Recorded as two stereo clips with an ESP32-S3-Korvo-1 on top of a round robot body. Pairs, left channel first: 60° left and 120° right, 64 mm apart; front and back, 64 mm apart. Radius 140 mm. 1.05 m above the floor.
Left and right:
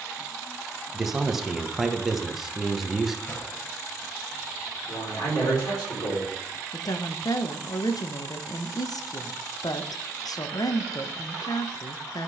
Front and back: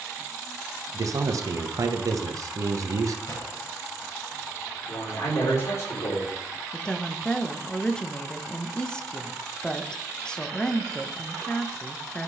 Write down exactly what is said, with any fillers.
Dishonesty in private business means use. Why, I never touched the gold. The tarantella originated in Ischia, but sovereignty and careful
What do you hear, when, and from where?
0.9 s a man speaking: 155° left, 1.2 m
3.3 s a gunshot: 5° right, 4.5 m
4.9 s a man speaking: 30° left, 3.5 m
6.7 s a woman speaking: 80° left, 0.9 m